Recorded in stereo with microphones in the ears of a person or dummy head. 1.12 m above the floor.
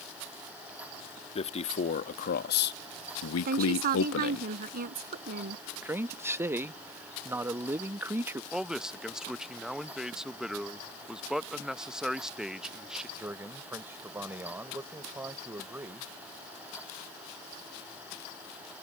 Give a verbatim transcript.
fifty-four across. Weekly opening. Him, her aunt's footman. Strange to say, not a living creature. All this, against which he now inveighs so bitterly, was but a necessary stage in the ship. Jurgen, Prince Trebonion, was inclined to agree.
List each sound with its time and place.
1.4 s a man speaking: 35° left (ahead or behind); by 4.5 s 60° left (ahead or behind)
3.5 s a woman speaking: 50° right (ahead or behind)
5.8 s a man speaking: 10° right (ahead or behind)
8.5 s a man speaking: centre (ahead or behind)
13.2 s a man speaking: 10° right (ahead or behind)